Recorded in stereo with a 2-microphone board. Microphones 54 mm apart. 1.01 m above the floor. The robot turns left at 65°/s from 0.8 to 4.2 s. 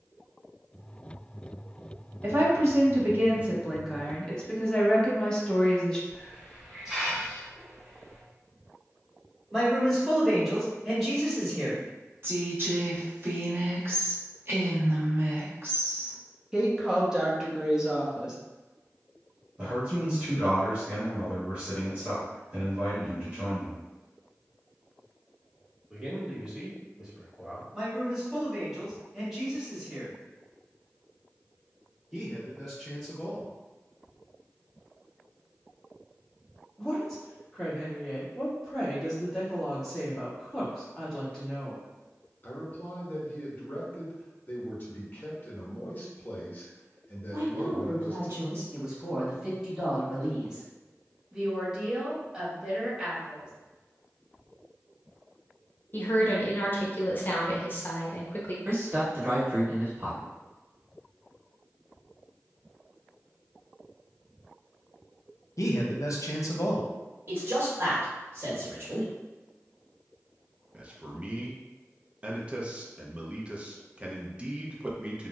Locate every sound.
2.2 s a woman speaking: 70° right, 0.8 m; by 6.0 s 165° left, 0.8 m
6.1 s a hiss: 10° right (ahead or behind), 1.0 m
9.5 s a man speaking: 5° left (ahead or behind), 1.7 m
12.2 s a woman speaking: 40° right (ahead or behind), 1.2 m
16.5 s a woman speaking: 15° right (ahead or behind), 0.8 m
19.6 s a man speaking: 25° right (ahead or behind), 1.1 m
25.9 s a man speaking: 10° right (ahead or behind), 1.2 m
27.7 s a man speaking: 5° right (ahead or behind), 1.7 m
32.1 s a man speaking: 10° left (ahead or behind), 1.9 m
36.8 s a woman speaking: 5° left (ahead or behind), 1.5 m
42.4 s a man speaking: 35° left (ahead or behind), 0.8 m
47.3 s a woman speaking: 50° right (ahead or behind), 1.0 m
48.7 s a man speaking: 10° right (ahead or behind), 1.7 m
51.3 s a woman speaking: 10° right (ahead or behind), 1.6 m
55.9 s a woman speaking: 40° left (ahead or behind), 0.7 m
58.6 s a man speaking: 40° right (ahead or behind), 1.4 m
65.6 s a man speaking: 80° left, 0.7 m
67.3 s a man speaking: 50° right (ahead or behind), 1.5 m
70.7 s a man speaking: 25° right (ahead or behind), 0.5 m